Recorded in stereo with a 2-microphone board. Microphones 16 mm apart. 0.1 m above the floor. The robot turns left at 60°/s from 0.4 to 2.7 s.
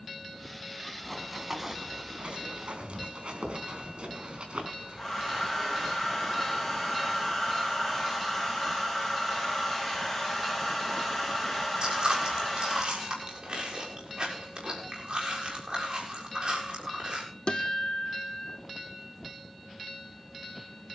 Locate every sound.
1.0 s running footsteps: 5° right (ahead or behind), 3 m; by 6.0 s 70° right (ahead or behind), 7 m
5.0 s a hair dryer: 20° left (ahead or behind), 7 m
11.8 s chewing: 45° right (ahead or behind), 6 m
17.5 s a guitar: 60° left (ahead or behind), 0.7 m